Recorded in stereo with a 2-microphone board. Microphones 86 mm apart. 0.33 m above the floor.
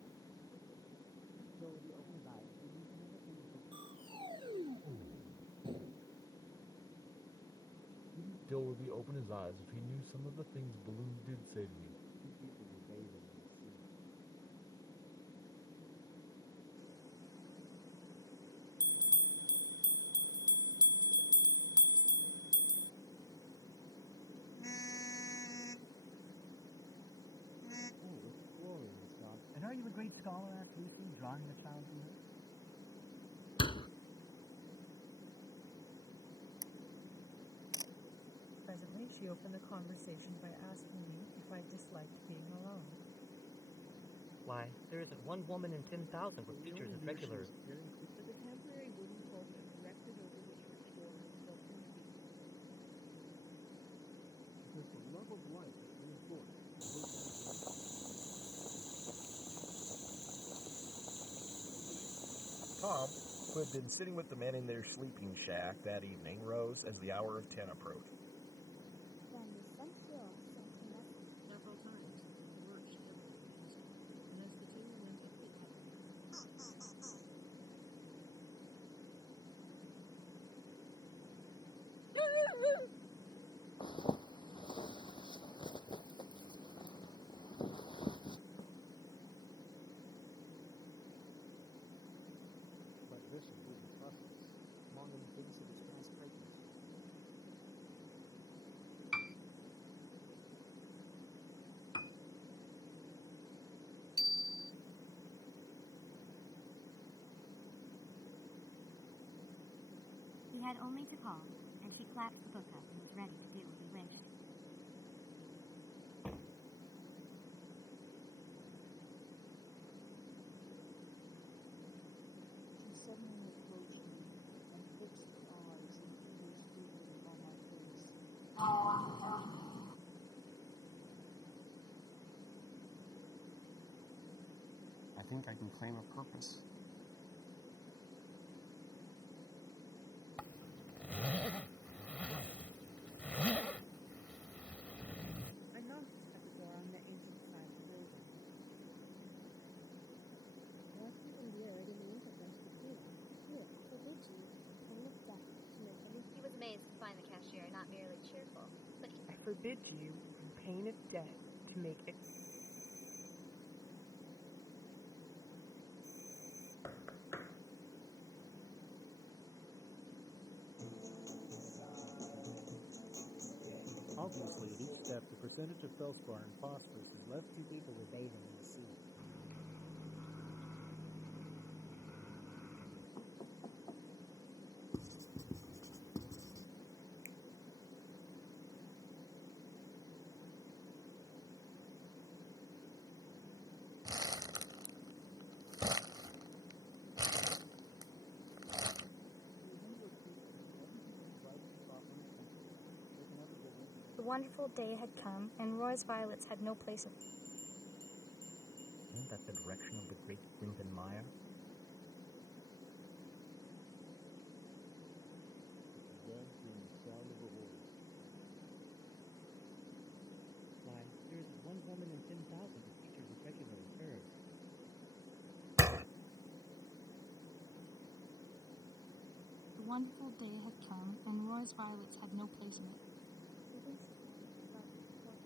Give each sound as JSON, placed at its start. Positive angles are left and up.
{"t": 1.3, "sound": "a man speaking", "side_deg": 10}
{"t": 3.7, "sound": "crushing", "side_deg": -80}
{"t": 8.2, "sound": "a man speaking", "side_deg": -20}
{"t": 12.2, "sound": "a man speaking", "side_deg": -20}
{"t": 18.8, "sound": "a bell", "side_deg": 50}
{"t": 24.6, "sound": "a car horn", "side_deg": 40}
{"t": 28.0, "sound": "a man speaking", "side_deg": -50}
{"t": 29.5, "sound": "a man speaking", "side_deg": 20}
{"t": 33.6, "sound": "a door slam", "side_deg": 75}
{"t": 36.6, "sound": "a camera shutter", "side_deg": -50}
{"t": 38.7, "sound": "a woman speaking", "side_deg": 35}
{"t": 44.5, "sound": "a man speaking", "side_deg": 15}
{"t": 46.5, "sound": "a man speaking", "side_deg": -10}
{"t": 48.2, "sound": "a woman speaking", "side_deg": 15}
{"t": 54.6, "sound": "a man speaking", "side_deg": 55}
{"t": 56.8, "sound": "boiling", "side_deg": -5}
{"t": 62.8, "sound": "a man speaking", "side_deg": -30}
{"t": 69.2, "sound": "a woman speaking", "side_deg": 30}
{"t": 71.5, "sound": "a woman speaking", "side_deg": -75}
{"t": 76.3, "sound": "laughter", "side_deg": 35}
{"t": 82.2, "sound": "a dog barking", "side_deg": 60}
{"t": 83.8, "sound": "a zipper", "side_deg": 75}
{"t": 88.6, "sound": "a snare drum", "side_deg": 80}
{"t": 93.1, "sound": "a man speaking", "side_deg": 70}
{"t": 94.9, "sound": "a man speaking", "side_deg": -40}
{"t": 99.1, "sound": "a piano", "side_deg": -10}
{"t": 101.9, "sound": "a piano", "side_deg": 65}
{"t": 104.2, "sound": "a bicycle bell", "side_deg": -50}
{"t": 110.5, "sound": "a woman speaking", "side_deg": -20}
{"t": 116.2, "sound": "a door slam", "side_deg": 10}
{"t": 122.8, "sound": "a woman speaking", "side_deg": 55}
{"t": 128.6, "sound": "a sliding door", "side_deg": 70}
{"t": 135.2, "sound": "a man speaking", "side_deg": 50}
{"t": 140.4, "sound": "a zipper", "side_deg": 15}
{"t": 145.7, "sound": "a woman speaking", "side_deg": -35}
{"t": 150.9, "sound": "a woman speaking", "side_deg": 50}
{"t": 153.8, "sound": "a woman speaking", "side_deg": 45}
{"t": 156.3, "sound": "a woman speaking", "side_deg": 10}
{"t": 159.3, "sound": "a woman speaking", "side_deg": -20}
{"t": 162.2, "sound": "a doorbell", "side_deg": -35}
{"t": 166.8, "sound": "knocking", "side_deg": 30}
{"t": 170.8, "sound": "a guitar", "side_deg": 35}
{"t": 174.2, "sound": "a man speaking", "side_deg": -25}
{"t": 177.5, "sound": "a man speaking", "side_deg": 35}
{"t": 179.2, "sound": "a microwave", "side_deg": 15}
{"t": 183.2, "sound": "knocking", "side_deg": 60}
{"t": 184.9, "sound": "writing", "side_deg": 40}
{"t": 187.2, "sound": "a finger snap", "side_deg": -35}
{"t": 194.1, "sound": "crumpling", "side_deg": -50}
{"t": 199.6, "sound": "a man speaking", "side_deg": 60}
{"t": 204.2, "sound": "a woman speaking", "side_deg": 35}
{"t": 207.2, "sound": "a bell", "side_deg": 30}
{"t": 209.1, "sound": "a man speaking", "side_deg": -25}
{"t": 215.9, "sound": "a man speaking", "side_deg": -15}
{"t": 220.8, "sound": "a man speaking", "side_deg": 10}
{"t": 225.8, "sound": "a door slam", "side_deg": -40}
{"t": 229.8, "sound": "a woman speaking", "side_deg": -70}
{"t": 233.7, "sound": "a woman speaking", "side_deg": -30}